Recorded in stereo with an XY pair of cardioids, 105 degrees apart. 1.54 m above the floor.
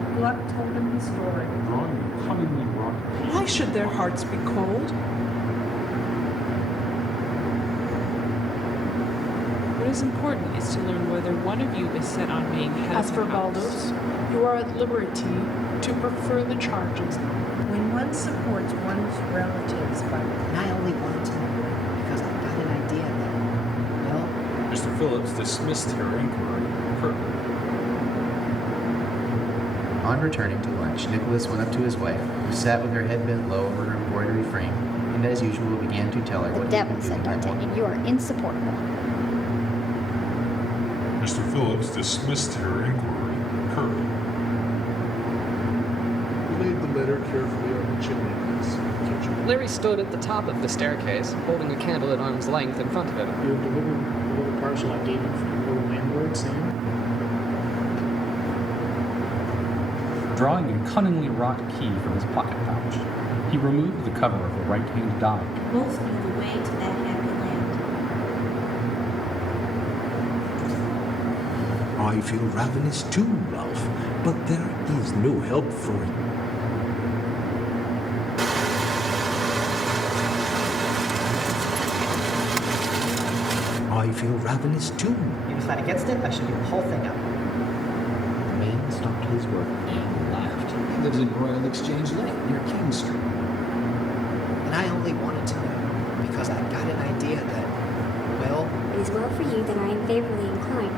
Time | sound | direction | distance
0.1 | a woman speaking | 70° left | 2 m
1.6 | a man speaking | 70° left | 2.5 m
3.3 | a woman speaking | 20° left | 0.9 m
9.8 | a woman speaking | 35° left | 0.6 m
12.9 | a woman speaking | 60° left | 0.9 m
17.7 | a woman speaking | straight ahead | 1.5 m
20.5 | a man speaking | 55° left | 0.8 m
24.7 | a man speaking | 65° left | 0.8 m
30.0 | a man speaking | 25° right | 1.9 m
36.5 | a woman speaking | 40° left | 0.5 m
41.2 | a man speaking | 60° left | 1.6 m
46.5 | a man speaking | 25° left | 0.9 m
49.5 | a man speaking | 55° right | 0.6 m
53.4 | a man speaking | 5° left | 1.2 m
60.4 | a man speaking | 10° left | 1.4 m
65.5 | a woman speaking | 60° left | 2 m
72.0 | a man speaking | 35° left | 0.9 m
78.4 | crushing | 30° right | 1.0 m
83.9 | a man speaking | 60° left | 0.7 m
85.5 | a man speaking | 30° right | 1.9 m
88.5 | a man speaking | 60° left | 0.6 m
90.9 | a man speaking | 70° left | 2.5 m
94.7 | a man speaking | 45° left | 0.9 m
98.9 | a woman speaking | 40° left | 1.4 m